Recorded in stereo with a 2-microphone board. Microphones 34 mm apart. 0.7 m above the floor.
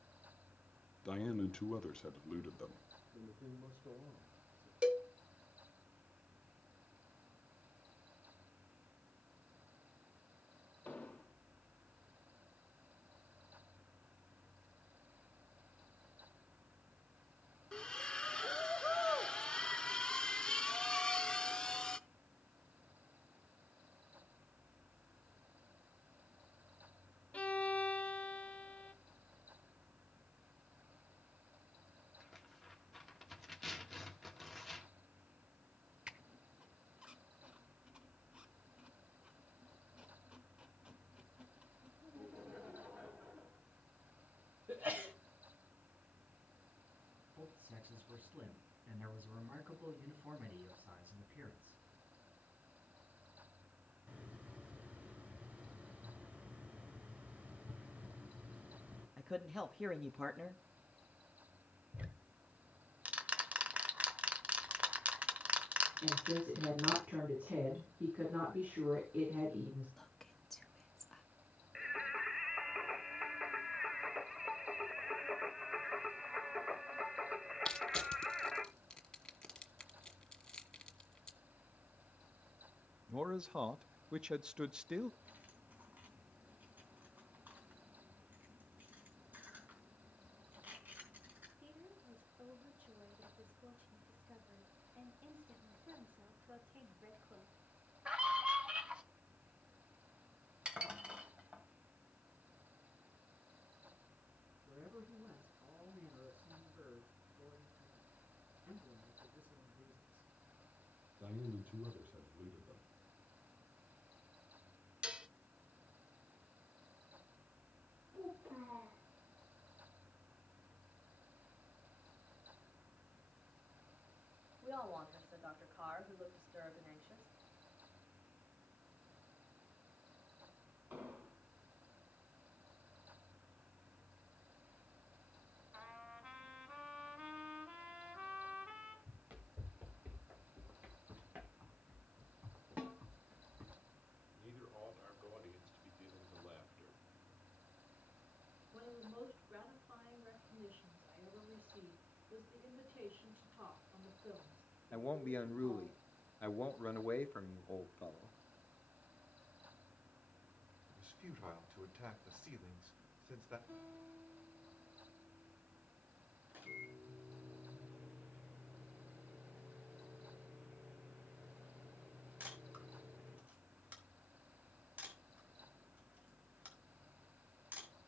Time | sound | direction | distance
1.1 | a man speaking | 25° left (ahead or behind) | 1.1 m
3.1 | a man speaking | 70° right (ahead or behind) | 5 m
4.8 | a cowbell | 30° right (ahead or behind) | 1.0 m
10.8 | an explosion | 45° left (ahead or behind) | 0.7 m
17.7 | a splash | 25° left (ahead or behind) | 0.7 m
27.3 | a violin | 40° left (ahead or behind) | 0.6 m
32.2 | tearing paper | centre (ahead or behind) | 1.9 m
36.1 | a squeak | 30° right (ahead or behind) | 0.9 m
42.0 | laughter | 75° right (ahead or behind) | 6.5 m
44.7 | a sneeze | 75° right (ahead or behind) | 3.5 m
47.4 | a man speaking | 60° right (ahead or behind) | 7 m
54.1 | a hiss | 55° right (ahead or behind) | 3.5 m
59.2 | a man speaking | 15° right (ahead or behind) | 1.0 m
61.9 | ticking | 50° right (ahead or behind) | 1.1 m
66.0 | a woman speaking | 75° right (ahead or behind) | 6 m
70.0 | whispering | 10° left (ahead or behind) | 1.3 m
71.8 | singing | 5° right (ahead or behind) | 0.9 m
77.7 | crushing | 25° left (ahead or behind) | 1.5 m
83.1 | a man speaking | 25° right (ahead or behind) | 0.5 m
85.2 | cutlery clinking | 70° right (ahead or behind) | 3.5 m
91.6 | a woman speaking | 60° right (ahead or behind) | 2.5 m
98.0 | a scream | 35° right (ahead or behind) | 1.4 m
100.7 | dishes clattering | 30° right (ahead or behind) | 2.5 m
104.7 | a man speaking | 65° right (ahead or behind) | 7 m
111.2 | a man speaking | 65° right (ahead or behind) | 9 m
115.0 | dishes clattering | 35° right (ahead or behind) | 0.8 m
118.1 | a child speaking | 70° right (ahead or behind) | 5.5 m
124.6 | a woman speaking | 50° right (ahead or behind) | 3.5 m
130.9 | an explosion | 80° right | 2.5 m
135.7 | a trumpet | 35° right (ahead or behind) | 2 m
139.1 | running footsteps | 55° right (ahead or behind) | 4 m
142.8 | a snare drum | 70° right (ahead or behind) | 3 m
144.3 | a man speaking | 35° right (ahead or behind) | 3.5 m
148.7 | a woman speaking | 70° right (ahead or behind) | 6 m
154.9 | a man speaking | 60° left (ahead or behind) | 1.0 m
160.9 | a man speaking | 45° right (ahead or behind) | 2.5 m
163.7 | a guitar | 80° right | 6 m
166.5 | a microwave | 75° right (ahead or behind) | 6.5 m
172.4 | a camera shutter | 65° right (ahead or behind) | 3.5 m